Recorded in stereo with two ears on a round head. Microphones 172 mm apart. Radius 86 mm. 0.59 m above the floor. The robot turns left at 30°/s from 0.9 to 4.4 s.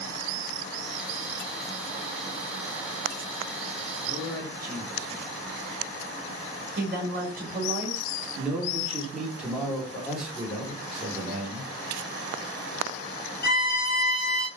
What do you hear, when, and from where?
4.0 s a man speaking: 45° right (ahead or behind), 2.5 m; by 5.3 s 50° right (ahead or behind), 2.5 m
6.8 s a woman speaking: 50° right (ahead or behind), 2.5 m
8.4 s a man speaking: 5° right (ahead or behind), 1.7 m
13.4 s a violin: 50° left (ahead or behind), 1.0 m